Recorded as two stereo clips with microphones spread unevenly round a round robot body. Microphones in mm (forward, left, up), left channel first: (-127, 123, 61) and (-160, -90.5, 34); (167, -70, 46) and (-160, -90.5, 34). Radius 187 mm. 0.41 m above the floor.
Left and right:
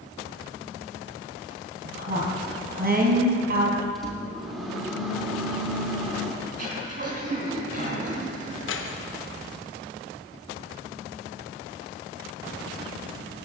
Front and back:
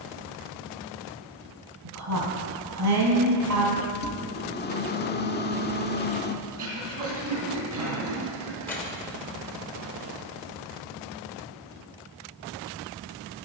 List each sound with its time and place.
1.8 s a woman speaking: 145° right, 3 m
4.0 s a microwave: 20° right, 0.6 m
6.5 s throat clearing: 150° right, 3 m
8.7 s keys jangling: 90° left, 0.7 m